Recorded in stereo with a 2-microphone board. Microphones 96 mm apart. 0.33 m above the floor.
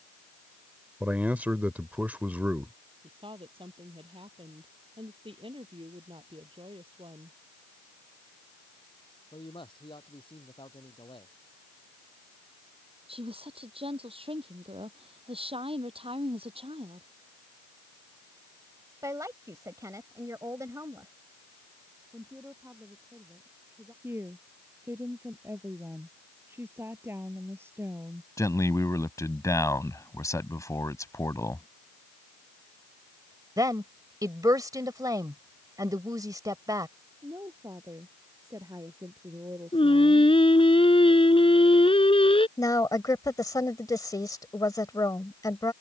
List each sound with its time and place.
1.0 s a man speaking: 15° right (ahead or behind)
3.0 s a woman speaking: 65° right (ahead or behind)
9.3 s a man speaking: 60° left (ahead or behind)
13.1 s a woman speaking: 80° right
19.0 s a woman speaking: 40° right (ahead or behind)
22.1 s a woman speaking: 20° right (ahead or behind)
24.0 s a woman speaking: 25° right (ahead or behind)
28.4 s a man speaking: 35° left (ahead or behind)
33.6 s a woman speaking: 40° right (ahead or behind)
37.2 s a woman speaking: 35° right (ahead or behind)
39.7 s singing: 70° left (ahead or behind)
42.6 s a woman speaking: 40° left (ahead or behind)